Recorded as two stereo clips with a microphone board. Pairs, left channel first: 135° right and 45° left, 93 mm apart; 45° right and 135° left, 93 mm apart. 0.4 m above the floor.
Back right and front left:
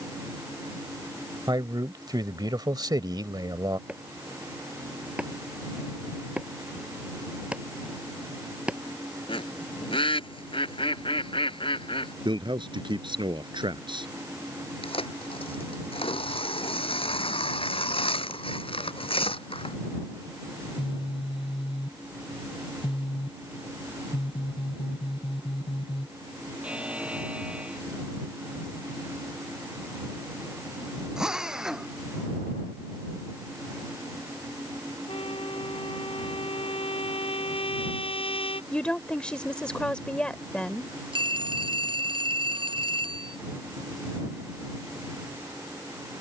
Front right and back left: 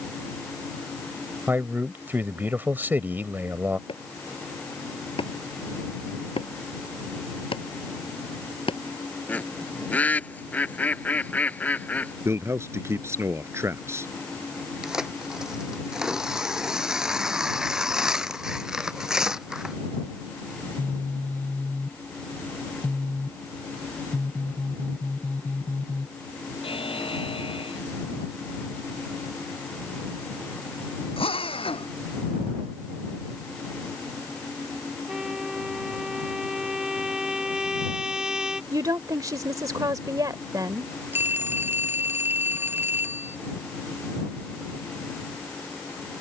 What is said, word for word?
My route through the beautiful city lay along build house to keep snow off tracks. You don't think she's Missus Crosby yet, then?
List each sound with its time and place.
1.5 s a man speaking: 70° left
3.9 s chopping: 35° right
9.3 s a bird: 115° right
12.2 s a man speaking: 75° left
14.8 s tearing paper: 140° right
20.6 s a phone buzzing: 115° right
26.6 s a buzzer: 35° right
31.2 s a drill: 40° right
35.1 s a trumpet: 140° right
38.7 s a woman speaking: 150° left
41.1 s a phone ringing: 70° left